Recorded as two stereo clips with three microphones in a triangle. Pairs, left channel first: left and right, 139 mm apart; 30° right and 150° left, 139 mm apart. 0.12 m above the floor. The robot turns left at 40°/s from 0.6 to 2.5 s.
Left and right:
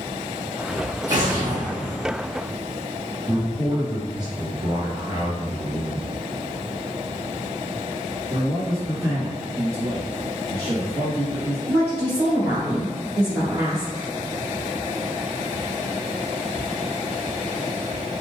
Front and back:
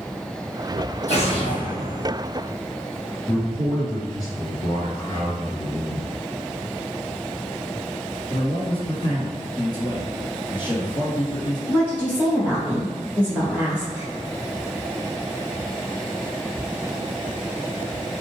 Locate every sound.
1.1 s an explosion: 65° right, 1.5 m; by 2.1 s 105° right, 1.5 m
3.3 s a man speaking: 65° right, 1.8 m
8.3 s a man speaking: 50° right, 2.0 m
11.7 s a woman speaking: 140° right, 1.3 m